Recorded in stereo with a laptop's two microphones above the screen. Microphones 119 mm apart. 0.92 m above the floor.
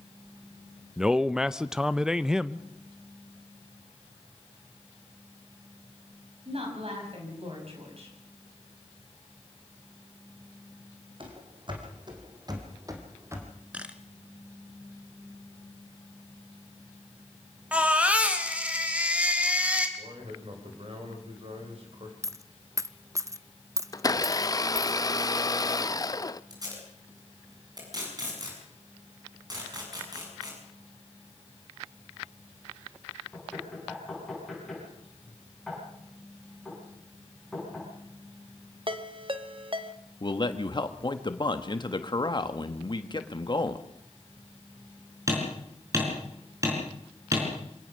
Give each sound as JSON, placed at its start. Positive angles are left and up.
{"t": 1.0, "sound": "a man speaking", "side_deg": -5, "distance_m": 0.7}
{"t": 6.5, "sound": "a woman speaking", "side_deg": -55, "distance_m": 6.0}
{"t": 11.2, "sound": "running footsteps", "side_deg": -45, "distance_m": 3.5}
{"t": 13.7, "sound": "a camera shutter", "side_deg": -10, "distance_m": 1.9}
{"t": 17.7, "sound": "a baby crying", "side_deg": -10, "distance_m": 3.0}
{"t": 20.0, "sound": "a man speaking", "side_deg": -55, "distance_m": 4.5}
{"t": 22.2, "sound": "a dropped coin", "side_deg": -25, "distance_m": 0.6}
{"t": 23.9, "sound": "a blender", "side_deg": 30, "distance_m": 0.7}
{"t": 26.5, "sound": "tape being pulled", "side_deg": -30, "distance_m": 6.5}
{"t": 33.3, "sound": "knocking", "side_deg": 5, "distance_m": 7.5}
{"t": 38.9, "sound": "a ringtone", "side_deg": -45, "distance_m": 1.0}
{"t": 40.2, "sound": "a man speaking", "side_deg": 40, "distance_m": 1.3}
{"t": 45.3, "sound": "hammering", "side_deg": -25, "distance_m": 5.5}